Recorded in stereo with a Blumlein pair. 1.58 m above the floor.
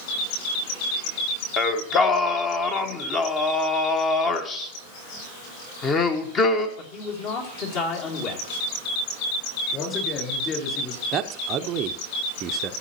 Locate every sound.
1.6 s singing: 25° left, 1.4 m
6.8 s a man speaking: 40° left, 2.5 m
9.7 s a man speaking: 25° left, 4 m
11.1 s a man speaking: 30° right, 0.6 m